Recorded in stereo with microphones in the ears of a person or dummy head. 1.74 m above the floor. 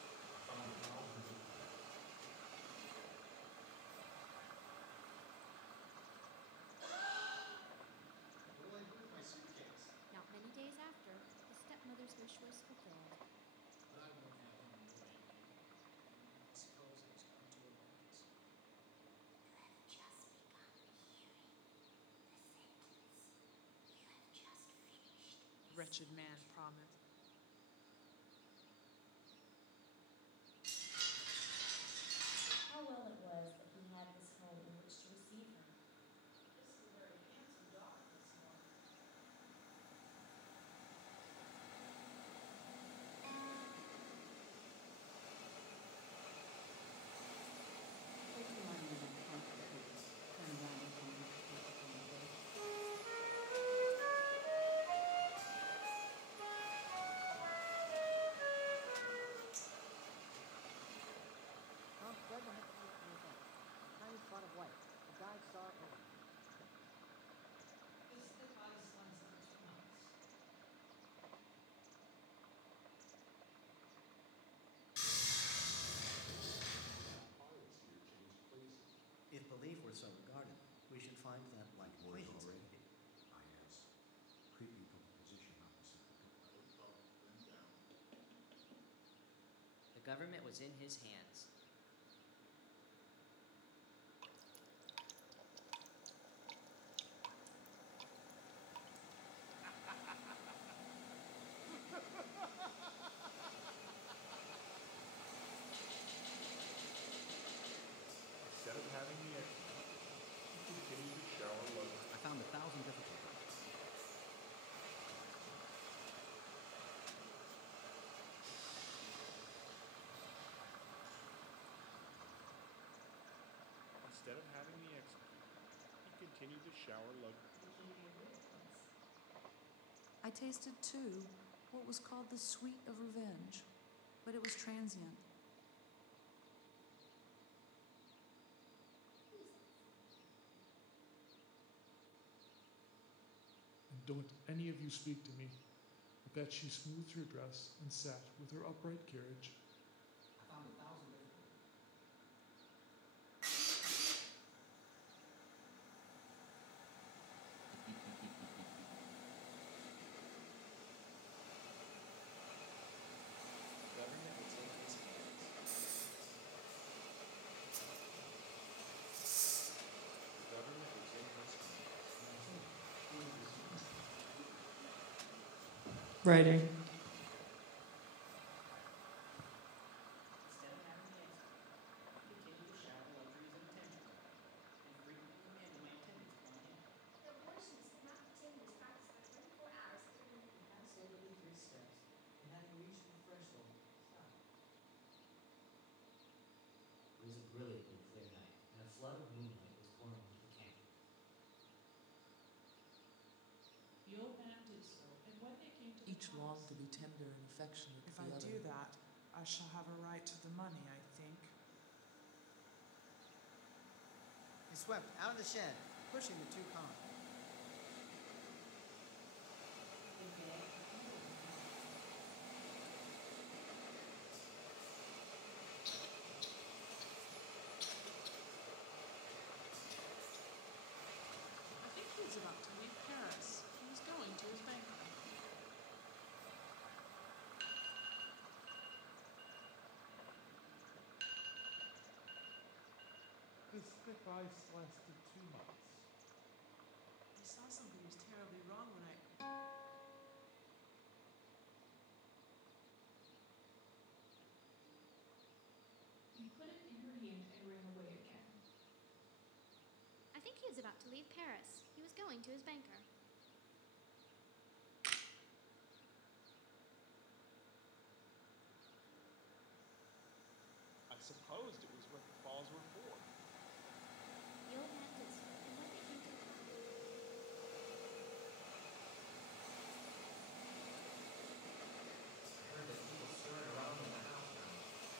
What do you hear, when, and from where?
0.3 s a man speaking: 5° left (ahead or behind), 8.5 m
6.8 s a gasp: 50° right (ahead or behind), 7 m
8.5 s a man speaking: 70° right (ahead or behind), 5.5 m
10.1 s a woman speaking: 40° right (ahead or behind), 0.7 m
13.9 s a man speaking: 85° right, 3 m
19.4 s whispering: 5° right (ahead or behind), 1.5 m
25.7 s a woman speaking: 60° left (ahead or behind), 0.5 m
30.6 s a chime: 55° right (ahead or behind), 3.5 m
32.7 s a woman speaking: 25° left (ahead or behind), 3 m
36.5 s a woman speaking: 35° right (ahead or behind), 7.5 m
43.2 s a guitar: 15° right (ahead or behind), 3.5 m
48.3 s a woman speaking: 15° right (ahead or behind), 1.5 m
52.5 s a flute: 30° right (ahead or behind), 1.9 m
59.5 s a clink: 5° right (ahead or behind), 7.5 m
62.0 s a man speaking: 15° right (ahead or behind), 0.7 m
68.1 s a man speaking: 30° left (ahead or behind), 6 m
75.0 s sawing: 55° left (ahead or behind), 5.5 m
77.2 s a man speaking: 35° right (ahead or behind), 4.5 m
79.3 s a man speaking: 60° left (ahead or behind), 1.6 m
81.8 s a man speaking: 80° left, 1.3 m
86.4 s a man speaking: 25° right (ahead or behind), 7 m
87.9 s knocking: 35° right (ahead or behind), 2 m
90.0 s a man speaking: 55° left (ahead or behind), 1.0 m
94.2 s dripping: 35° right (ahead or behind), 0.5 m
99.6 s laughter: 10° right (ahead or behind), 0.6 m
105.7 s a gunshot: 10° left (ahead or behind), 9 m
108.4 s a man speaking: 15° right (ahead or behind), 2 m
112.1 s a man speaking: 40° left (ahead or behind), 0.7 m
118.4 s sawing: 45° right (ahead or behind), 5.5 m
124.0 s a man speaking: 35° right (ahead or behind), 0.7 m
127.5 s a woman speaking: 10° left (ahead or behind), 6 m
130.2 s a woman speaking: 70° left (ahead or behind), 0.6 m
134.4 s a finger snap: 50° right (ahead or behind), 1.9 m
139.3 s a woman speaking: 25° left (ahead or behind), 5 m
143.9 s a man speaking: 25° left (ahead or behind), 0.7 m
150.4 s a man speaking: 20° right (ahead or behind), 6 m
153.4 s a drill: 65° right (ahead or behind), 3.5 m
157.7 s laughter: 75° right (ahead or behind), 1.1 m
163.8 s a man speaking: 40° right (ahead or behind), 1.7 m
165.7 s a hiss: 75° right (ahead or behind), 2.5 m
170.4 s a man speaking: 30° right (ahead or behind), 1.2 m
172.2 s a man speaking: 50° right (ahead or behind), 4 m
173.9 s writing: 50° right (ahead or behind), 1.0 m
180.4 s a man speaking: 50° right (ahead or behind), 3.5 m
187.2 s a woman speaking: 50° right (ahead or behind), 7.5 m
190.5 s a man speaking: 15° left (ahead or behind), 5.5 m
197.2 s a man speaking: 25° left (ahead or behind), 6.5 m
204.1 s a woman speaking: 40° right (ahead or behind), 2.5 m
206.1 s a woman speaking: 80° right, 1.4 m
208.1 s a woman speaking: 60° right (ahead or behind), 1.0 m
214.7 s a man speaking: 65° left (ahead or behind), 1.0 m
220.2 s a woman speaking: 80° right, 4 m
225.8 s a cough: 50° left (ahead or behind), 1.7 m
231.8 s a woman speaking: 75° left (ahead or behind), 1.4 m
237.6 s an alarm: 50° right (ahead or behind), 2.0 m
243.7 s a man speaking: 50° left (ahead or behind), 0.7 m
247.4 s a woman speaking: 65° right (ahead or behind), 2 m
249.4 s a guitar: 20° left (ahead or behind), 0.6 m
256.3 s a woman speaking: 15° left (ahead or behind), 5.5 m
260.3 s a woman speaking: 45° right (ahead or behind), 0.7 m
265.0 s a camera shutter: 45° right (ahead or behind), 0.7 m
271.1 s a man speaking: 20° right (ahead or behind), 1.2 m
274.7 s a woman speaking: 40° left (ahead or behind), 1.2 m
276.7 s a phone ringing: 45° left (ahead or behind), 2.5 m
282.6 s a man speaking: 15° right (ahead or behind), 7.5 m